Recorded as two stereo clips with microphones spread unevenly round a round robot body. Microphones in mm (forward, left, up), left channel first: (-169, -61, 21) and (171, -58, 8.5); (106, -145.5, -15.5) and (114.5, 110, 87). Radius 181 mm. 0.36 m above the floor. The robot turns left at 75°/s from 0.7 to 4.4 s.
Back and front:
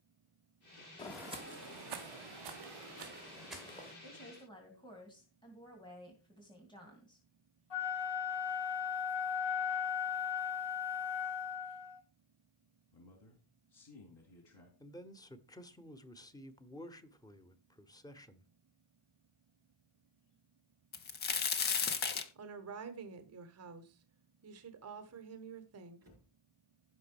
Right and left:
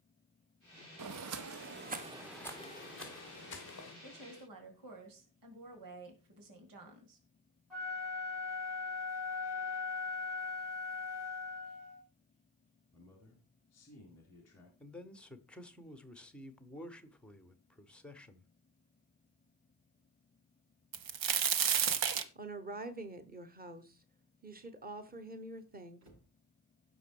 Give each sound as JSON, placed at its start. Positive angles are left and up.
{"t": 1.0, "sound": "footsteps", "azimuth_deg": 105, "distance_m": 1.0}
{"t": 4.0, "sound": "a woman speaking", "azimuth_deg": 130, "distance_m": 2.0}
{"t": 7.7, "sound": "a flute", "azimuth_deg": 180, "distance_m": 5.5}
{"t": 12.9, "sound": "a man speaking", "azimuth_deg": -170, "distance_m": 3.0}
{"t": 14.8, "sound": "a man speaking", "azimuth_deg": -110, "distance_m": 1.1}
{"t": 20.9, "sound": "a crack", "azimuth_deg": 115, "distance_m": 0.7}
{"t": 22.4, "sound": "a woman speaking", "azimuth_deg": 20, "distance_m": 1.3}
{"t": 26.0, "sound": "a cupboard door", "azimuth_deg": 80, "distance_m": 6.0}